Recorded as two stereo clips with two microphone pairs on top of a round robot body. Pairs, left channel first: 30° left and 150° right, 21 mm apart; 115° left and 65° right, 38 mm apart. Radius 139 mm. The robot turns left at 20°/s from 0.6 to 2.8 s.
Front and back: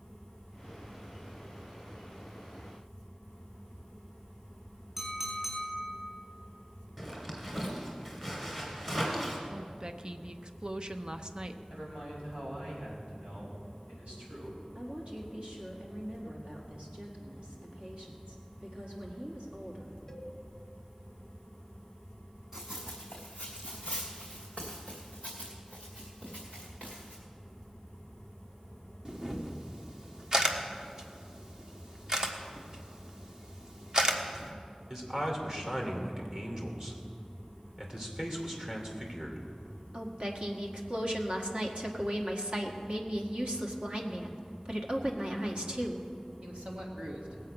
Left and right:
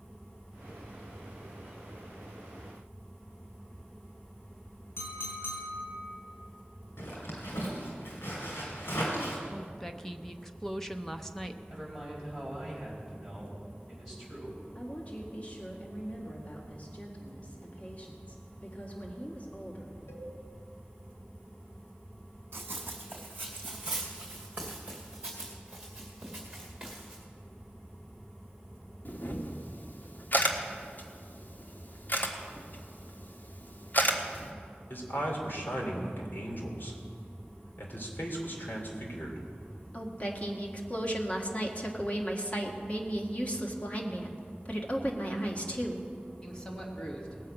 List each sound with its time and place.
5.0 s a clink: 140° left, 4.5 m
7.0 s a zipper: 140° left, 2.5 m
9.5 s a woman speaking: 150° right, 0.7 m
11.7 s a man speaking: 150° right, 5 m
14.8 s a woman speaking: 175° left, 1.9 m
20.1 s a cowbell: 105° left, 1.1 m
22.5 s running footsteps: 90° right, 1.4 m; by 27.2 s 135° right, 4.5 m
29.1 s a camera shutter: 150° left, 1.4 m
34.9 s a man speaking: 155° left, 3 m
39.9 s a woman speaking: 175° left, 1.8 m
46.4 s a man speaking: 170° right, 2 m